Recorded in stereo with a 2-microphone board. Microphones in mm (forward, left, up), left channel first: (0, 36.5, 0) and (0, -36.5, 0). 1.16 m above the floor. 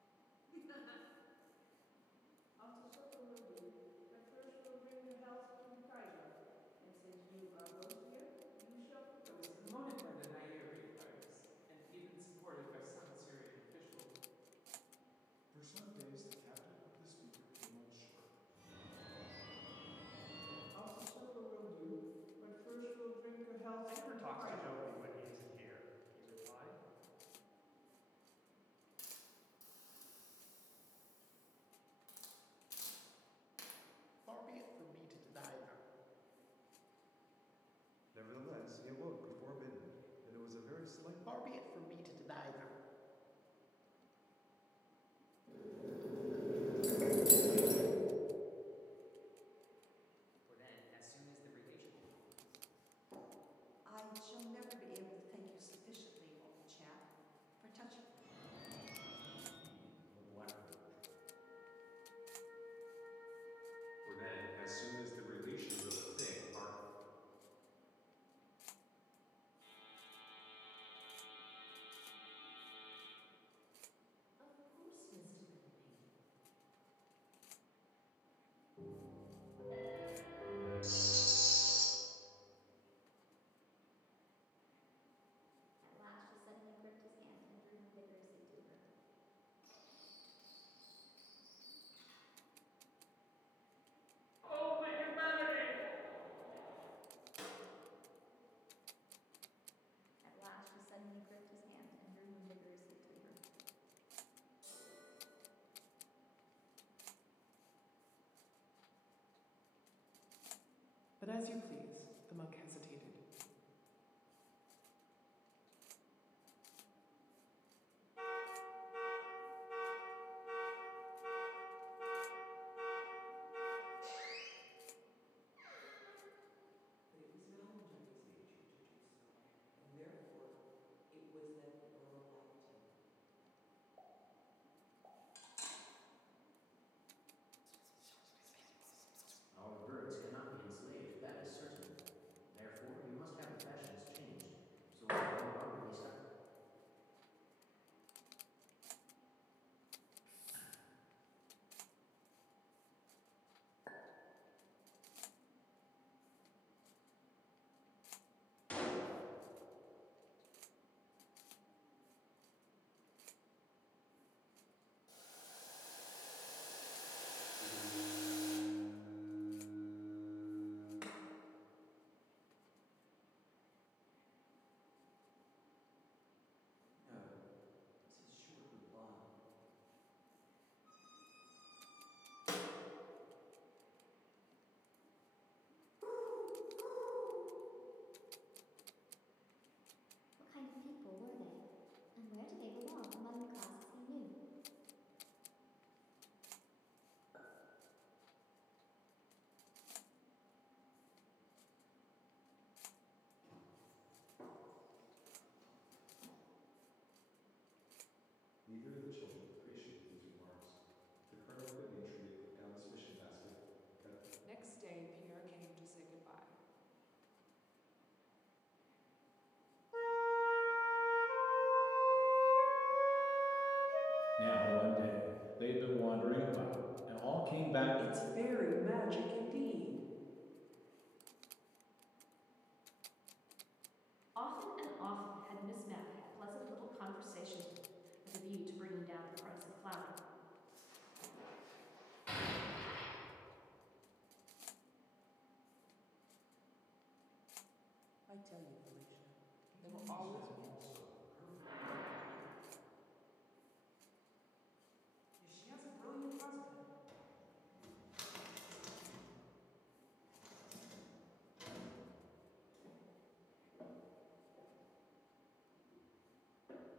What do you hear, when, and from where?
0.5 s laughter: 50° left (ahead or behind), 0.8 m
2.6 s a woman speaking: 50° left (ahead or behind), 1.9 m
9.2 s a woman speaking: 75° left (ahead or behind), 2.0 m
15.5 s a man speaking: 55° right (ahead or behind), 1.0 m
18.5 s a phone ringing: 25° right (ahead or behind), 1.2 m
20.7 s a woman speaking: 60° left (ahead or behind), 1.3 m
23.9 s a man speaking: 15° right (ahead or behind), 1.0 m
26.2 s a cowbell: 15° left (ahead or behind), 1.9 m
29.0 s a hiss: 50° left (ahead or behind), 0.7 m
34.3 s a man speaking: 10° right (ahead or behind), 0.7 m
38.1 s a man speaking: 50° right (ahead or behind), 0.5 m
41.3 s a man speaking: 10° left (ahead or behind), 0.5 m
45.5 s boiling: 15° left (ahead or behind), 1.3 m
46.8 s keys jangling: 5° right (ahead or behind), 0.6 m
50.5 s a man speaking: 35° left (ahead or behind), 0.8 m
51.9 s running footsteps: 5° right (ahead or behind), 1.7 m; by 53.3 s 15° right (ahead or behind), 1.2 m
53.9 s a woman speaking: 5° right (ahead or behind), 0.9 m
58.1 s a phone ringing: 25° left (ahead or behind), 1.0 m
59.6 s a man speaking: 15° left (ahead or behind), 1.8 m
61.1 s a flute: 10° left (ahead or behind), 0.5 m
64.0 s a man speaking: 50° left (ahead or behind), 1.5 m
65.7 s dishes clattering: 75° left (ahead or behind), 1.7 m
69.6 s a buzzer: 35° left (ahead or behind), 1.2 m
74.4 s a woman speaking: 25° left (ahead or behind), 1.5 m
78.8 s a piano: 70° left (ahead or behind), 1.6 m
80.8 s a rattle: 30° right (ahead or behind), 1.0 m
85.8 s a woman speaking: 55° right (ahead or behind), 0.6 m
89.6 s cutlery clinking: 25° left (ahead or behind), 1.1 m
94.4 s a shout: 85° left, 1.9 m
97.4 s a snare drum: centre (ahead or behind), 1.2 m
100.2 s a woman speaking: 45° left (ahead or behind), 0.6 m
104.6 s a chime: 60° left (ahead or behind), 1.8 m
111.2 s a woman speaking: 25° left (ahead or behind), 0.6 m
118.2 s an alarm: centre (ahead or behind), 1.4 m
124.0 s a squeak: 35° left (ahead or behind), 1.8 m
127.1 s a woman speaking: 35° left (ahead or behind), 1.9 m
134.0 s a pop: 65° right (ahead or behind), 0.6 m
135.3 s cutlery clinking: 40° left (ahead or behind), 0.7 m
137.7 s whispering: centre (ahead or behind), 0.6 m
139.5 s a man speaking: 60° left (ahead or behind), 2.0 m
145.1 s a door slam: 25° right (ahead or behind), 1.3 m
150.3 s a whoosh: 70° left (ahead or behind), 1.7 m
153.9 s a clink: 40° left (ahead or behind), 0.6 m
158.7 s a gunshot: 20° left (ahead or behind), 0.5 m
165.1 s boiling: 60° left (ahead or behind), 0.8 m
167.6 s singing: 55° left (ahead or behind), 1.9 m
171.0 s chopping: 15° right (ahead or behind), 1.1 m
177.0 s a woman speaking: 30° right (ahead or behind), 1.4 m
180.8 s a squeak: 25° left (ahead or behind), 1.8 m
182.5 s a snare drum: 50° left (ahead or behind), 0.6 m
186.0 s a bird: 25° left (ahead or behind), 0.9 m
190.4 s a woman speaking: 75° left (ahead or behind), 0.6 m
197.3 s a clink: 55° left (ahead or behind), 1.5 m
203.4 s running footsteps: 5° left (ahead or behind), 1.5 m; by 206.4 s 35° left (ahead or behind), 2.5 m
208.7 s a man speaking: 45° left (ahead or behind), 0.9 m
214.4 s a woman speaking: 5° right (ahead or behind), 0.7 m
219.9 s a flute: 60° left (ahead or behind), 0.8 m
224.4 s a man speaking: 65° left (ahead or behind), 0.6 m
228.0 s a woman speaking: 5° right (ahead or behind), 1.3 m
234.3 s a woman speaking: 10° right (ahead or behind), 1.0 m
240.7 s a squeak: 75° left (ahead or behind), 1.6 m
242.3 s an explosion: 25° left (ahead or behind), 1.7 m
248.3 s a woman speaking: 40° right (ahead or behind), 0.5 m
249.7 s a man speaking: 60° left (ahead or behind), 2.0 m
251.6 s a whoosh: 80° right, 0.5 m
255.4 s a woman speaking: 40° left (ahead or behind), 1.6 m
257.1 s a cupboard door: 15° right (ahead or behind), 0.8 m
262.7 s footsteps: 5° right (ahead or behind), 1.1 m; by 266.9 s 50° left (ahead or behind), 3 m